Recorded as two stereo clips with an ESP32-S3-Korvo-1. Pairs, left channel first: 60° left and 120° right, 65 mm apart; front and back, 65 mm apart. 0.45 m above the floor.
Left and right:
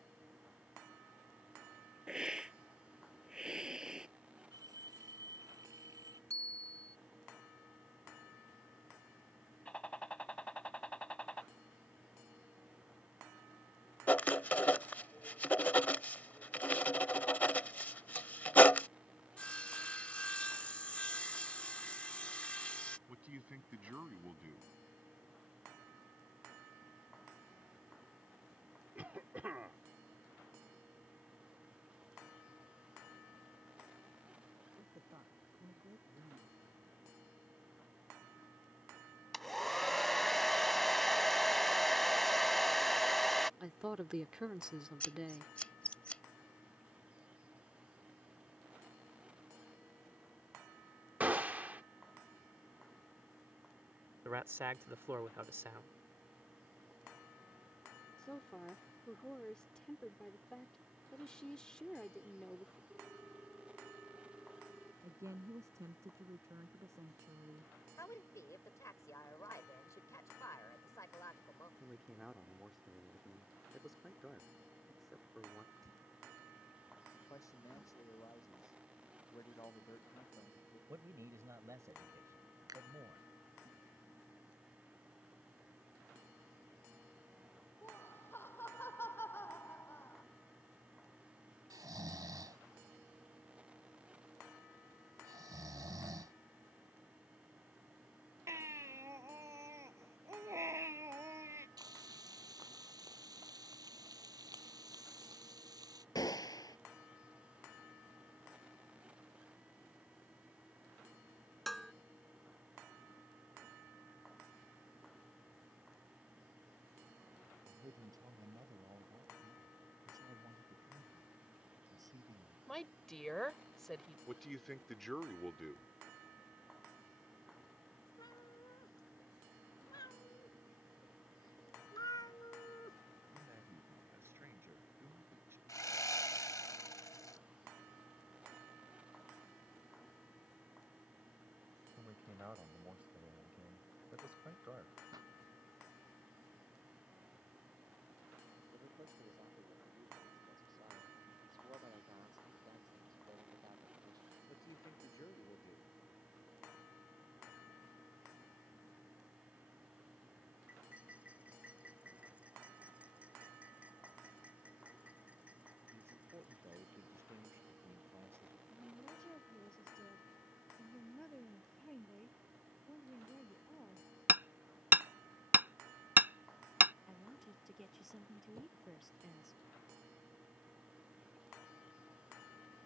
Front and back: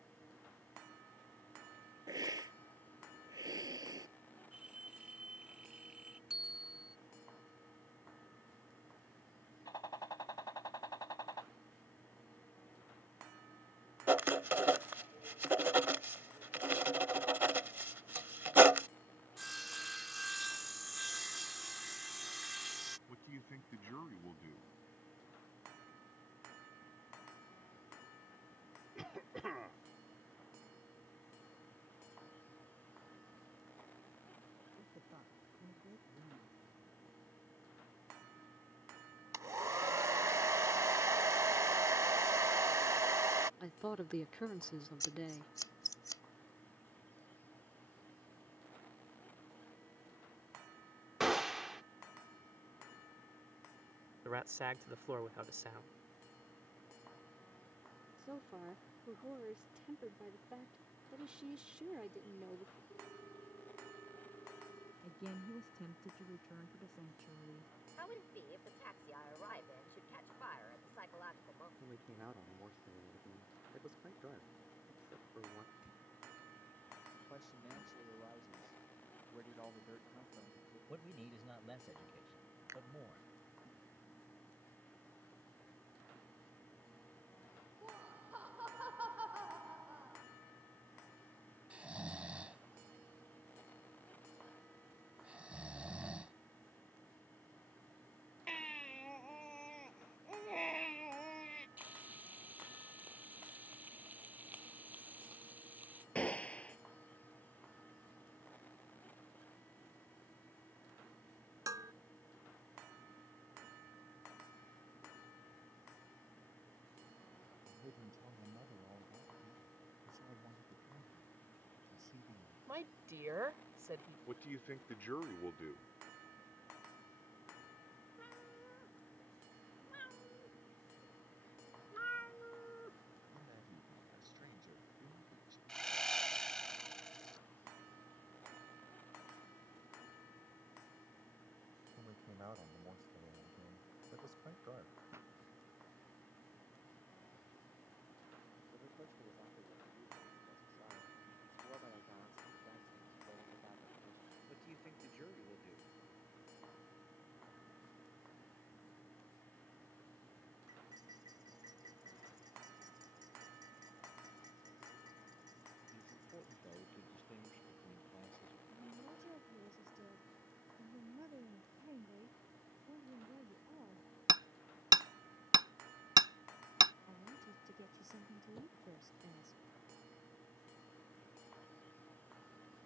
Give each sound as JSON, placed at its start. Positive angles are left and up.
{"t": 2.1, "sound": "a hiss", "azimuth_deg": 160}
{"t": 4.5, "sound": "a phone ringing", "azimuth_deg": -100}
{"t": 6.3, "sound": "a bicycle bell", "azimuth_deg": -100}
{"t": 9.7, "sound": "a gunshot", "azimuth_deg": -10}
{"t": 14.1, "sound": "writing", "azimuth_deg": 125}
{"t": 19.4, "sound": "sawing", "azimuth_deg": 95}
{"t": 23.1, "sound": "a man speaking", "azimuth_deg": -55}
{"t": 28.9, "sound": "a cough", "azimuth_deg": -105}
{"t": 34.8, "sound": "a man speaking", "azimuth_deg": -155}
{"t": 39.3, "sound": "a hair dryer", "azimuth_deg": 145}
{"t": 43.6, "sound": "a woman speaking", "azimuth_deg": -55}
{"t": 45.0, "sound": "scissors", "azimuth_deg": -10}
{"t": 51.2, "sound": "a gunshot", "azimuth_deg": -100}
{"t": 54.2, "sound": "a man speaking", "azimuth_deg": -155}
{"t": 58.2, "sound": "a woman speaking", "azimuth_deg": 120}
{"t": 62.9, "sound": "a ringtone", "azimuth_deg": -45}
{"t": 65.0, "sound": "a woman speaking", "azimuth_deg": -85}
{"t": 68.0, "sound": "a woman speaking", "azimuth_deg": 50}
{"t": 71.8, "sound": "a man speaking", "azimuth_deg": 150}
{"t": 75.8, "sound": "a squeak", "azimuth_deg": -105}
{"t": 77.1, "sound": "a man speaking", "azimuth_deg": 90}
{"t": 80.9, "sound": "a man speaking", "azimuth_deg": -95}
{"t": 82.7, "sound": "a finger snap", "azimuth_deg": -140}
{"t": 87.8, "sound": "laughter", "azimuth_deg": 115}
{"t": 91.7, "sound": "snoring", "azimuth_deg": -110}
{"t": 98.5, "sound": "a baby crying", "azimuth_deg": -80}
{"t": 101.8, "sound": "frying", "azimuth_deg": -115}
{"t": 106.2, "sound": "a gunshot", "azimuth_deg": 70}
{"t": 111.7, "sound": "dishes clattering", "azimuth_deg": 145}
{"t": 117.6, "sound": "a man speaking", "azimuth_deg": -145}
{"t": 122.7, "sound": "a woman speaking", "azimuth_deg": 140}
{"t": 124.3, "sound": "a man speaking", "azimuth_deg": -25}
{"t": 128.2, "sound": "a cat meowing", "azimuth_deg": 65}
{"t": 133.3, "sound": "a man speaking", "azimuth_deg": -175}
{"t": 135.7, "sound": "sawing", "azimuth_deg": 80}
{"t": 142.0, "sound": "a man speaking", "azimuth_deg": 170}
{"t": 145.1, "sound": "a pop", "azimuth_deg": -130}
{"t": 148.7, "sound": "a man speaking", "azimuth_deg": -130}
{"t": 154.5, "sound": "a man speaking", "azimuth_deg": 80}
{"t": 160.7, "sound": "cutlery clinking", "azimuth_deg": 170}
{"t": 165.9, "sound": "a man speaking", "azimuth_deg": -70}
{"t": 168.7, "sound": "a woman speaking", "azimuth_deg": 135}
{"t": 174.3, "sound": "hammering", "azimuth_deg": 180}
{"t": 177.1, "sound": "a woman speaking", "azimuth_deg": 150}
{"t": 178.5, "sound": "a whoosh", "azimuth_deg": -95}